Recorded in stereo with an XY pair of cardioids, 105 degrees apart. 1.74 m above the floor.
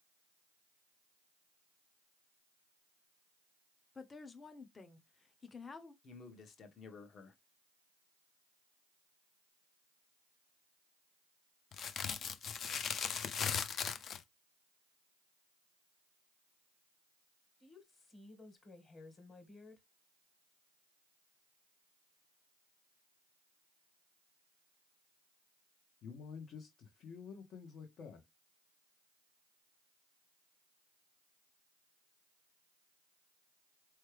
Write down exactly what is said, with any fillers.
But there's one thing. He can have... He moved a step nearer her. Do you see those gray hairs in my beard? You mind just a few little things like that?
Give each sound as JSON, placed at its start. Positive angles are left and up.
{"t": 4.0, "sound": "a woman speaking", "azimuth_deg": 30, "distance_m": 0.9}
{"t": 6.0, "sound": "a man speaking", "azimuth_deg": 50, "distance_m": 1.3}
{"t": 11.7, "sound": "a crack", "azimuth_deg": 55, "distance_m": 0.7}
{"t": 17.6, "sound": "a woman speaking", "azimuth_deg": 35, "distance_m": 1.9}
{"t": 26.0, "sound": "a man speaking", "azimuth_deg": 65, "distance_m": 1.3}